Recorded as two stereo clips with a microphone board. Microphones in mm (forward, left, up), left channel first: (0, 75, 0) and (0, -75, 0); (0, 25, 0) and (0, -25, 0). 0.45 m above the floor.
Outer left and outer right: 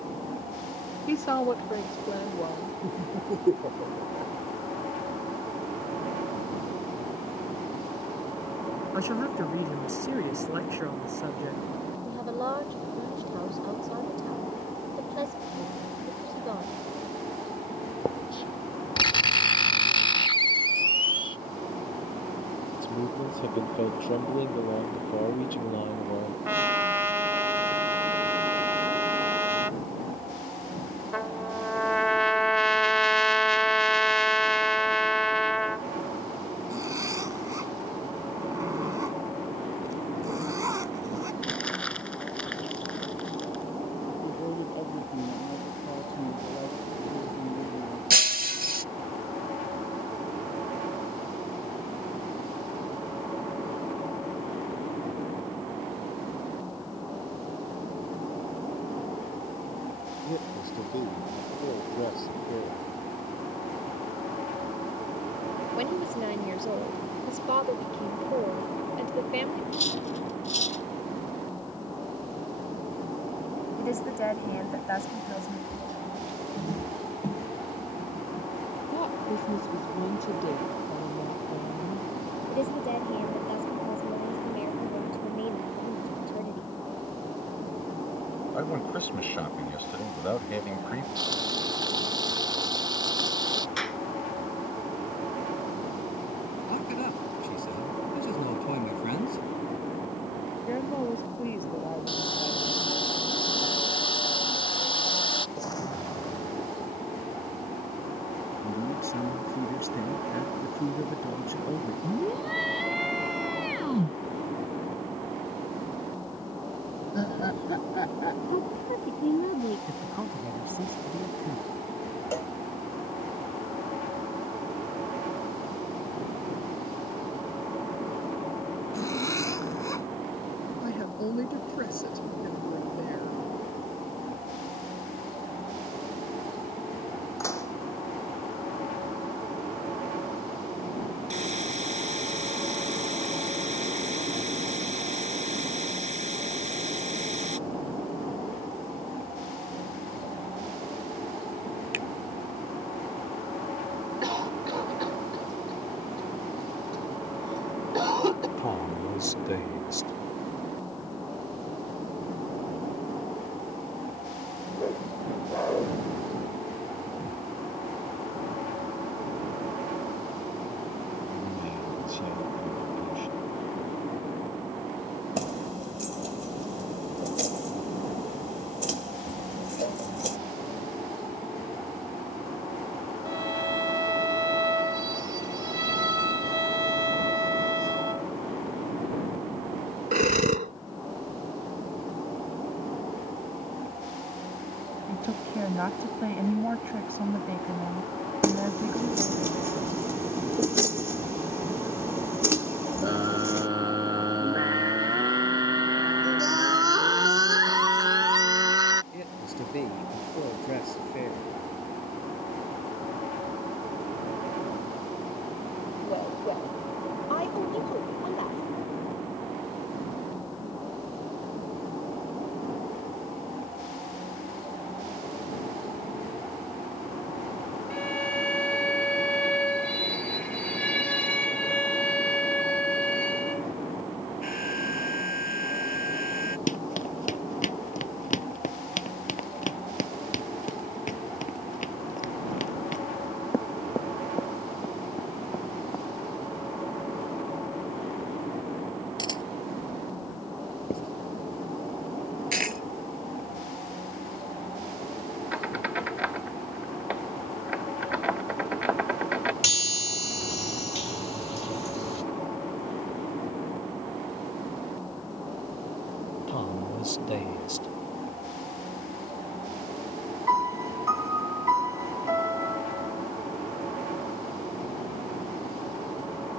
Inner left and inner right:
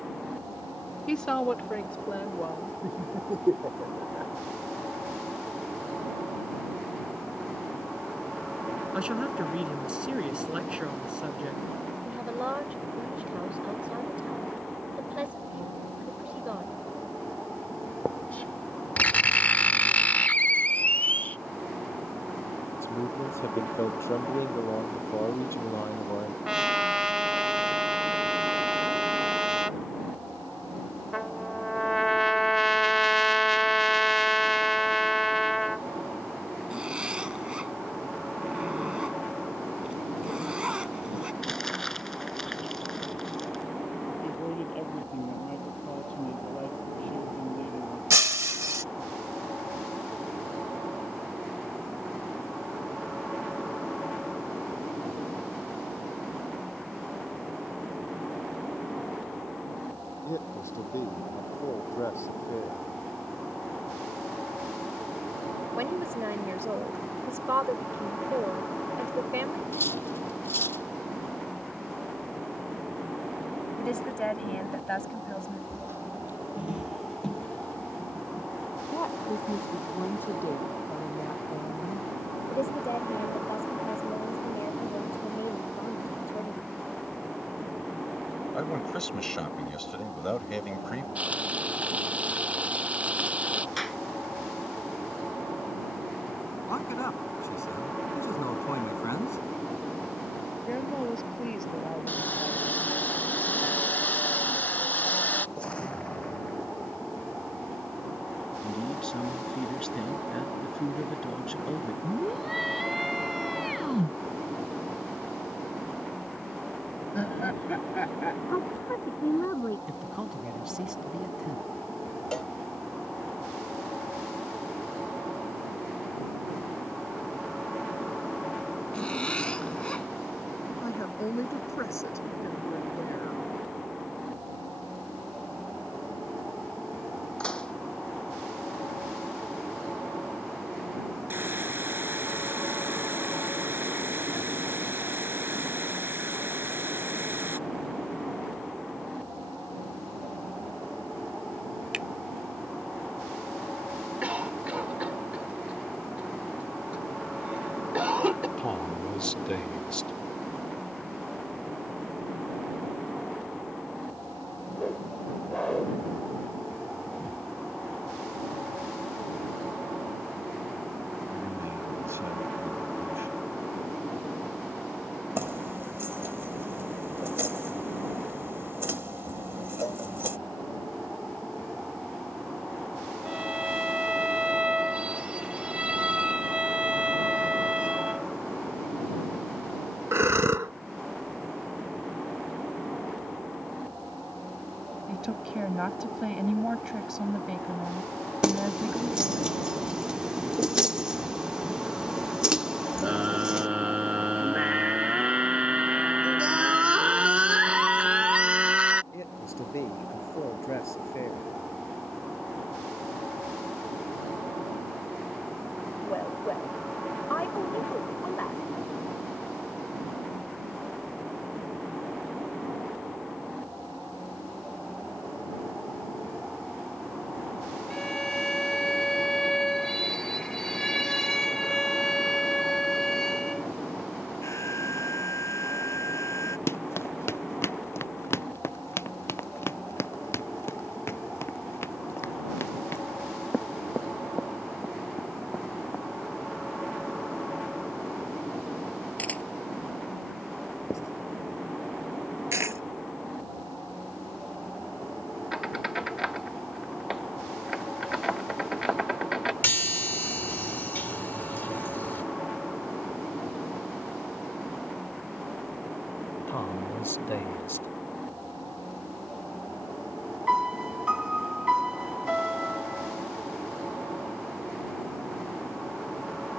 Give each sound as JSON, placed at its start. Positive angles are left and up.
{"t": 1.1, "sound": "a woman speaking", "side_deg": 15}
{"t": 2.8, "sound": "laughter", "side_deg": -40}
{"t": 8.9, "sound": "a woman speaking", "side_deg": -20}
{"t": 12.1, "sound": "a woman speaking", "side_deg": -25}
{"t": 18.1, "sound": "writing", "side_deg": 30}
{"t": 22.7, "sound": "a man speaking", "side_deg": 60}
{"t": 26.4, "sound": "a trumpet", "side_deg": -15}
{"t": 31.1, "sound": "a trumpet", "side_deg": 5}
{"t": 36.7, "sound": "a zipper", "side_deg": -20}
{"t": 41.4, "sound": "crumpling", "side_deg": 5}
{"t": 44.2, "sound": "a man speaking", "side_deg": 25}
{"t": 48.1, "sound": "breaking glass", "side_deg": -80}
{"t": 60.2, "sound": "a man speaking", "side_deg": 65}
{"t": 65.8, "sound": "a woman speaking", "side_deg": -60}
{"t": 69.7, "sound": "cutlery clinking", "side_deg": 50}
{"t": 73.8, "sound": "a woman speaking", "side_deg": 15}
{"t": 75.7, "sound": "footsteps", "side_deg": -65}
{"t": 78.9, "sound": "a woman speaking", "side_deg": 50}
{"t": 82.5, "sound": "a woman speaking", "side_deg": 65}
{"t": 88.5, "sound": "a man speaking", "side_deg": 10}
{"t": 91.2, "sound": "frying", "side_deg": -25}
{"t": 93.8, "sound": "a gunshot", "side_deg": 5}
{"t": 96.7, "sound": "a man speaking", "side_deg": 70}
{"t": 100.7, "sound": "a woman speaking", "side_deg": 15}
{"t": 102.1, "sound": "hammering", "side_deg": 35}
{"t": 105.6, "sound": "an explosion", "side_deg": 25}
{"t": 108.6, "sound": "a man speaking", "side_deg": 20}
{"t": 112.0, "sound": "a scream", "side_deg": 0}
{"t": 117.1, "sound": "laughter", "side_deg": 30}
{"t": 118.5, "sound": "a woman speaking", "side_deg": 55}
{"t": 119.9, "sound": "a man speaking", "side_deg": -15}
{"t": 122.3, "sound": "a cowbell", "side_deg": 15}
{"t": 128.9, "sound": "a zipper", "side_deg": 20}
{"t": 130.8, "sound": "a woman speaking", "side_deg": 80}
{"t": 137.4, "sound": "dishes clattering", "side_deg": 20}
{"t": 141.3, "sound": "a hiss", "side_deg": -50}
{"t": 151.9, "sound": "a finger snap", "side_deg": -15}
{"t": 154.2, "sound": "a cough", "side_deg": -30}
{"t": 158.6, "sound": "a man speaking", "side_deg": 20}
{"t": 164.7, "sound": "a whoosh", "side_deg": 15}
{"t": 171.3, "sound": "a man speaking", "side_deg": -60}
{"t": 175.4, "sound": "keys jangling", "side_deg": -55}
{"t": 179.8, "sound": "a cowbell", "side_deg": 70}
{"t": 183.2, "sound": "a violin", "side_deg": -25}
{"t": 190.1, "sound": "breathing", "side_deg": -65}
{"t": 195.1, "sound": "a woman speaking", "side_deg": -15}
{"t": 198.4, "sound": "keys jangling", "side_deg": -15}
{"t": 203.0, "sound": "a scream", "side_deg": -25}
{"t": 209.1, "sound": "a man speaking", "side_deg": 85}
{"t": 216.0, "sound": "a woman speaking", "side_deg": 45}
{"t": 227.9, "sound": "a violin", "side_deg": 10}
{"t": 234.4, "sound": "an alarm", "side_deg": 80}
{"t": 236.7, "sound": "running footsteps", "side_deg": 55}
{"t": 243.2, "sound": "knocking", "side_deg": 20}
{"t": 249.2, "sound": "a camera shutter", "side_deg": 30}
{"t": 250.9, "sound": "writing", "side_deg": 85}
{"t": 252.5, "sound": "a dropped coin", "side_deg": -75}
{"t": 255.5, "sound": "a squeak", "side_deg": -10}
{"t": 259.6, "sound": "a chime", "side_deg": 45}
{"t": 266.5, "sound": "a man speaking", "side_deg": 55}
{"t": 270.5, "sound": "a piano", "side_deg": -20}